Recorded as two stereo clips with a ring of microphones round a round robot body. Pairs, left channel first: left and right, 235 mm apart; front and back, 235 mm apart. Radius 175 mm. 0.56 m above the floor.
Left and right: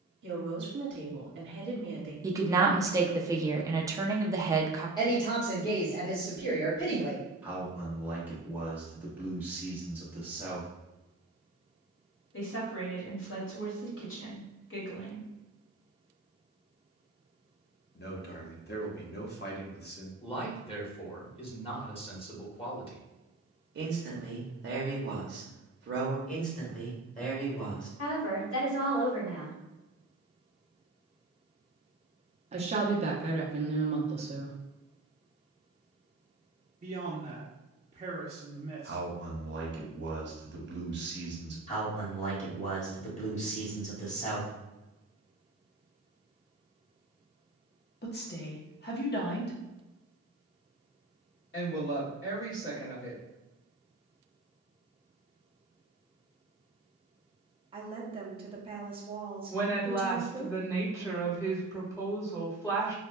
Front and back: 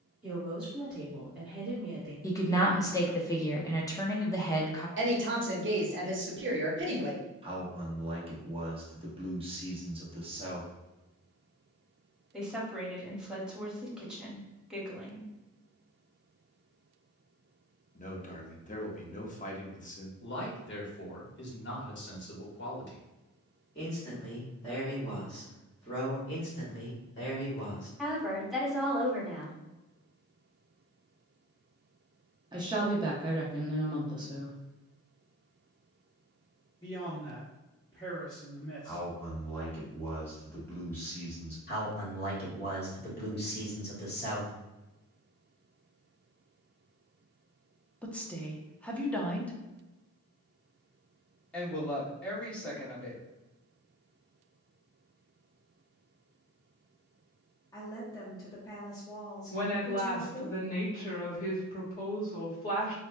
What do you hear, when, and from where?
0.2 s a woman speaking: 95° right, 1.4 m
2.2 s a woman speaking: 45° right, 0.6 m
5.0 s a woman speaking: 160° left, 1.0 m
7.4 s a man speaking: 160° right, 0.9 m
12.3 s a woman speaking: 95° left, 1.4 m
17.9 s a man speaking: 55° left, 1.0 m
20.2 s a man speaking: 25° left, 1.3 m
23.8 s a man speaking: 70° right, 0.9 m
26.3 s a man speaking: 35° left, 1.6 m
28.0 s a woman speaking: 90° left, 1.5 m
32.5 s a woman speaking: 125° right, 0.7 m
36.8 s a man speaking: 60° right, 0.8 m
38.9 s a man speaking: 80° right, 1.3 m
41.7 s a man speaking: 35° left, 1.7 m
48.0 s a woman speaking: 85° left, 0.8 m
51.5 s a woman speaking: 85° left, 1.7 m
57.7 s a woman speaking: 55° right, 0.7 m
59.5 s a woman speaking: 20° left, 1.3 m